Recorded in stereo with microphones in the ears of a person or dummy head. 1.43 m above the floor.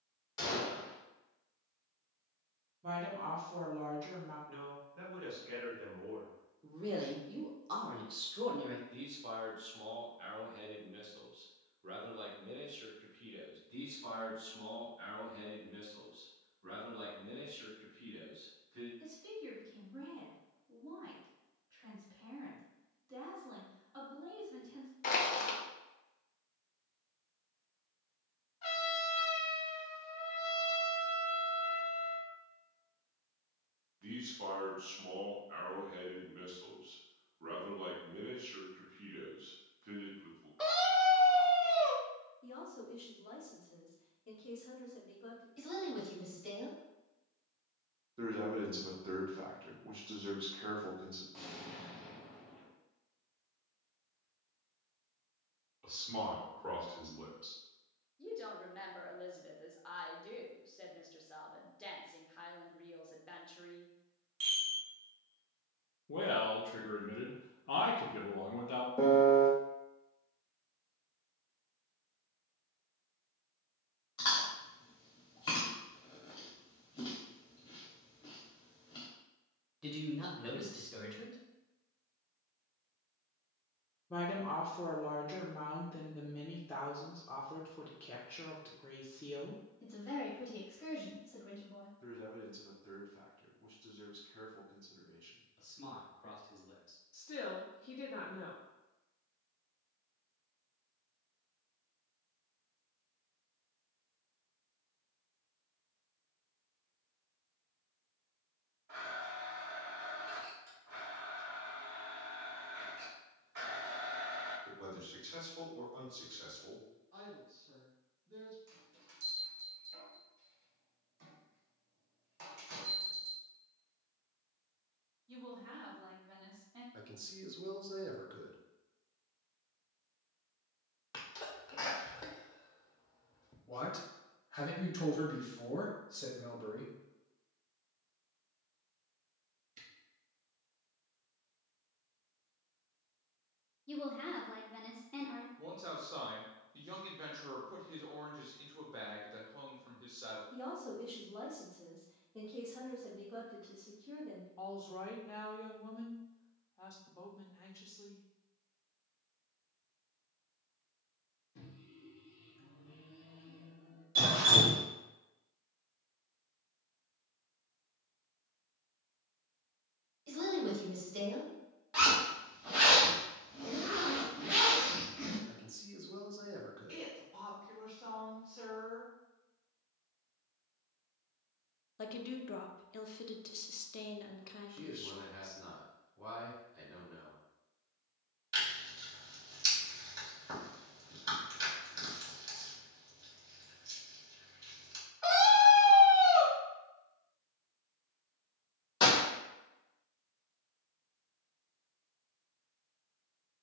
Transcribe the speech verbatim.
Write them off for a larger amount. No, that would have scattered them more. Really? You are an extraordinary. These fired small arrow-headed missiles, rather like miniature torpedoes. These fired small arrow-headed missiles, rather like miniature torpedoes. To His figure became red, white, transparent, dazzling, a blaze of intense. These fired small arrow-headed missiles, rather like miniature torpedoes, fitted with. He also issued licenses in case hunters had neglected. Is Lily with you, Missus Dale? There is evidence of a third factor, which deserves careful consideration. A smile crossed his lips. You don't remember Elizabeth as I do, said Mister Salvin, dancing Highland reels at Banchory. Well, Trigger admitted, I could get along without. Did you not notice discouragement? Write them off for a larger amount than the many thousands offered for the capture of the Grey Seal. It's a very pretty excursion, said Winterbourne. There is evidence of a third factor, which deserves careful consideration. A smile crossed his lips. Still, he did not know. But whether successful or unsuccessful. Idle, sir. There's. You will have like Venice, and I can see as well as I ever could. What? Haven't you told her before? Said Melbury. You will have like Venice and art. Once outside, the young adventurer put his oranges into a bag that hung from his saddle. He also issued licenses in case hunters had neglected to secure them. All's right now, young woman? Asked the boatman anxiously. Is Lily with you, Missus Dale? I can see as well as I ever could. It's a popular song, sir. Like a dewdrop, ill-fitted to sustain unkindly. She is one that has not. Why, I don't know.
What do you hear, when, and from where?
0.4 s a gunshot: 25° left (ahead or behind), 1.4 m
2.8 s a woman speaking: 40° right (ahead or behind), 1.2 m
4.5 s a man speaking: 75° right (ahead or behind), 1.3 m
6.6 s a woman speaking: 30° right (ahead or behind), 0.9 m
8.9 s a man speaking: 40° right (ahead or behind), 0.5 m
13.7 s a man speaking: 80° right, 1.7 m
19.0 s a woman speaking: 20° right (ahead or behind), 1.8 m
25.0 s crushing: 40° left (ahead or behind), 0.5 m
28.6 s a trumpet: 35° left (ahead or behind), 0.7 m
34.0 s a man speaking: 50° right (ahead or behind), 0.9 m
40.6 s a scream: 5° right (ahead or behind), 0.9 m
42.4 s a woman speaking: 45° left (ahead or behind), 0.7 m
45.6 s a woman speaking: 5° right (ahead or behind), 1.9 m
48.2 s a man speaking: 30° right (ahead or behind), 0.8 m
51.3 s an explosion: centre (ahead or behind), 0.9 m
55.8 s a man speaking: 10° right (ahead or behind), 1.5 m
58.2 s a woman speaking: 10° left (ahead or behind), 0.8 m
64.4 s a chime: 85° right, 0.9 m
66.1 s a man speaking: 70° left (ahead or behind), 0.6 m
69.0 s a piano: 15° left (ahead or behind), 0.5 m
74.2 s chewing: 25° left (ahead or behind), 0.9 m
79.8 s a man speaking: 5° right (ahead or behind), 0.9 m
84.1 s a woman speaking: 15° left (ahead or behind), 0.5 m
89.8 s a woman speaking: 10° left (ahead or behind), 1.4 m
92.0 s a man speaking: 70° right (ahead or behind), 1.9 m
95.6 s a man speaking: 45° left (ahead or behind), 1.1 m
97.1 s a woman speaking: 55° left (ahead or behind), 0.7 m
108.9 s a blender: 55° right (ahead or behind), 1.5 m
114.7 s a man speaking: 70° right (ahead or behind), 1.6 m
117.1 s a woman speaking: 80° right, 1.9 m
118.7 s a bell: 55° right (ahead or behind), 0.7 m
125.3 s a woman speaking: 30° right (ahead or behind), 1.1 m
126.9 s a man speaking: 50° right (ahead or behind), 0.5 m
131.1 s a sneeze: 20° left (ahead or behind), 0.6 m
133.7 s a man speaking: 20° left (ahead or behind), 1.2 m
139.8 s a camera shutter: 50° right (ahead or behind), 1.7 m
143.9 s a woman speaking: 10° left (ahead or behind), 0.8 m
145.6 s a man speaking: 20° right (ahead or behind), 0.6 m
150.5 s a woman speaking: 5° right (ahead or behind), 0.5 m
154.6 s a woman speaking: 15° left (ahead or behind), 0.5 m
161.6 s a microwave: 60° left (ahead or behind), 0.7 m
164.2 s dripping: 50° right (ahead or behind), 0.9 m
170.3 s a woman speaking: 60° right (ahead or behind), 1.7 m
171.9 s a zipper: 10° right (ahead or behind), 0.9 m
175.5 s a man speaking: 60° right (ahead or behind), 0.6 m
176.9 s a woman speaking: 5° right (ahead or behind), 1.5 m
182.0 s a woman speaking: 55° left (ahead or behind), 0.5 m
184.7 s a man speaking: 10° right (ahead or behind), 1.4 m
188.5 s tearing paper: 25° right (ahead or behind), 1.6 m
195.2 s a scream: 5° right (ahead or behind), 1.4 m
199.0 s a gunshot: 30° left (ahead or behind), 0.5 m